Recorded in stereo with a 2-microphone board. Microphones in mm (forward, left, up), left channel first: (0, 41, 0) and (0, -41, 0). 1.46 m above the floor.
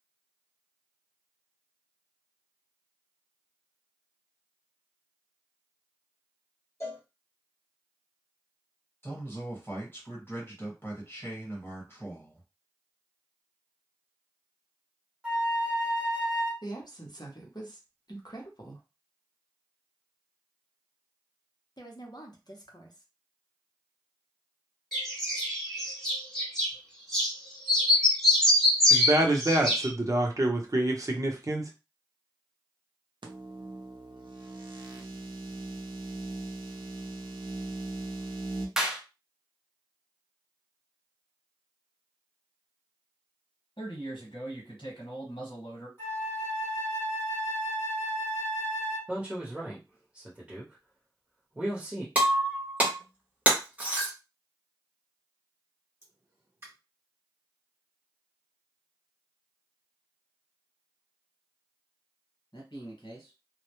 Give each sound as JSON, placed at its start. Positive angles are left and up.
{"t": 6.8, "sound": "a cowbell", "side_deg": 35, "distance_m": 1.0}
{"t": 9.0, "sound": "a man speaking", "side_deg": 25, "distance_m": 1.2}
{"t": 15.2, "sound": "a flute", "side_deg": -10, "distance_m": 0.8}
{"t": 16.6, "sound": "a woman speaking", "side_deg": 55, "distance_m": 0.7}
{"t": 21.8, "sound": "a woman speaking", "side_deg": 55, "distance_m": 0.7}
{"t": 24.9, "sound": "a bird", "side_deg": 0, "distance_m": 1.3}
{"t": 28.9, "sound": "a man speaking", "side_deg": -40, "distance_m": 0.7}
{"t": 33.2, "sound": "a microwave", "side_deg": -70, "distance_m": 0.6}
{"t": 38.8, "sound": "a clap", "side_deg": -5, "distance_m": 0.5}
{"t": 43.8, "sound": "a man speaking", "side_deg": 75, "distance_m": 1.1}
{"t": 46.0, "sound": "a flute", "side_deg": 30, "distance_m": 1.3}
{"t": 49.1, "sound": "a man speaking", "side_deg": -10, "distance_m": 0.8}
{"t": 52.1, "sound": "breaking glass", "side_deg": -15, "distance_m": 0.9}
{"t": 56.0, "sound": "a pop", "side_deg": -30, "distance_m": 1.5}
{"t": 62.5, "sound": "a man speaking", "side_deg": 75, "distance_m": 1.1}